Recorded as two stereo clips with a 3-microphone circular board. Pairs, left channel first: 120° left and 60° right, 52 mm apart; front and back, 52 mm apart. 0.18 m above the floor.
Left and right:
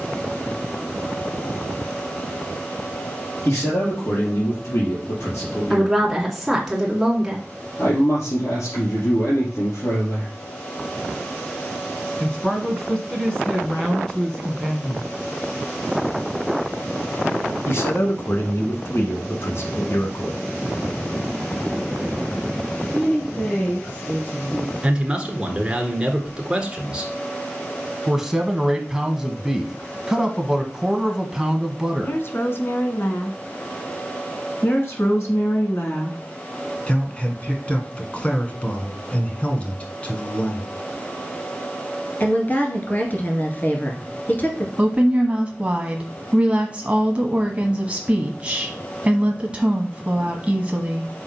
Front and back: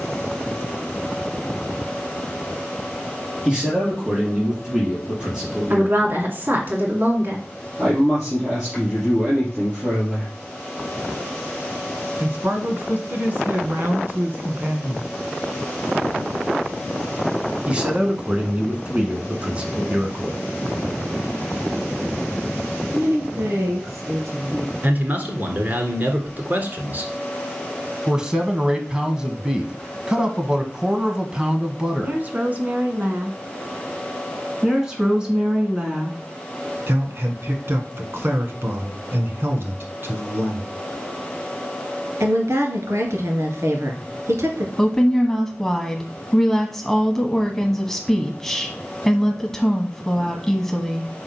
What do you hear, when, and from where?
3.5 s a man speaking: 105° left, 4 m
5.7 s a woman speaking: 150° right, 2.5 m
7.8 s a man speaking: 105° left, 3.5 m
12.2 s a man speaking: 170° right, 1.7 m
17.7 s a man speaking: 120° left, 1.6 m
22.9 s a woman speaking: straight behind, 2.0 m
24.8 s a man speaking: 130° right, 1.9 m
28.1 s a man speaking: 130° right, 1.2 m
32.0 s a woman speaking: 140° left, 1.4 m
34.6 s a woman speaking: 105° left, 2.5 m
36.9 s a man speaking: straight behind, 1.6 m
42.2 s a woman speaking: 170° left, 2 m
44.8 s a woman speaking: 70° right, 1.0 m